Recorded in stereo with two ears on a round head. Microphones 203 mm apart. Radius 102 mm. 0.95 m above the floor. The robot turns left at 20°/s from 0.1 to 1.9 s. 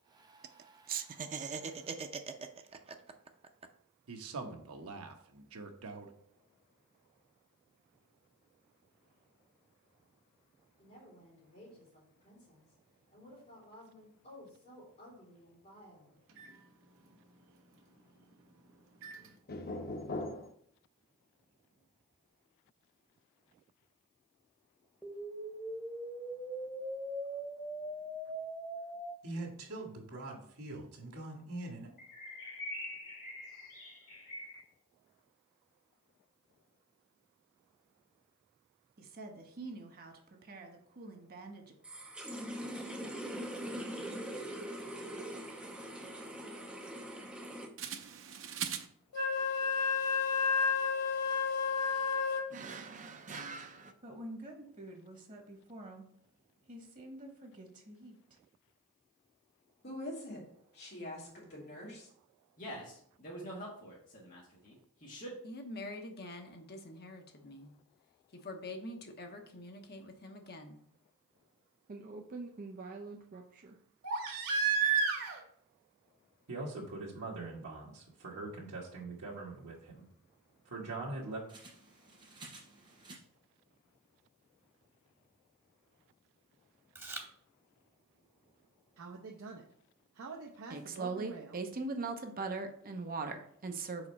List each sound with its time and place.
0.4 s laughter: 45° right (ahead or behind), 0.5 m; by 3.7 s 25° right (ahead or behind), 0.5 m
4.1 s a man speaking: 70° right (ahead or behind), 1.0 m
10.8 s a woman speaking: 30° left (ahead or behind), 3.5 m
16.3 s a microwave: 60° right (ahead or behind), 0.9 m
19.5 s knocking: 45° left (ahead or behind), 0.6 m
25.0 s an explosion: centre (ahead or behind), 1.0 m
29.2 s a man speaking: 65° right (ahead or behind), 2.0 m
32.0 s a bird: 40° left (ahead or behind), 2.5 m
39.0 s a woman speaking: 45° right (ahead or behind), 1.2 m
41.8 s a running tap: 5° right (ahead or behind), 0.7 m
47.8 s a bird: 60° right (ahead or behind), 0.6 m
49.1 s a flute: 75° left (ahead or behind), 1.7 m
52.5 s a drawer: 35° right (ahead or behind), 0.5 m
54.0 s a woman speaking: 35° right (ahead or behind), 1.2 m
59.8 s a woman speaking: 45° left (ahead or behind), 2.5 m
62.6 s a man speaking: 35° left (ahead or behind), 1.6 m
65.4 s a woman speaking: 45° left (ahead or behind), 0.9 m
71.9 s a woman speaking: 40° right (ahead or behind), 0.6 m
74.0 s a baby crying: 70° right (ahead or behind), 1.6 m
76.5 s a man speaking: 70° right (ahead or behind), 1.3 m
81.5 s a bird: 20° right (ahead or behind), 2.5 m
87.0 s chewing: 10° right (ahead or behind), 0.8 m
89.0 s a man speaking: 65° right (ahead or behind), 0.7 m
90.7 s a woman speaking: 40° right (ahead or behind), 0.8 m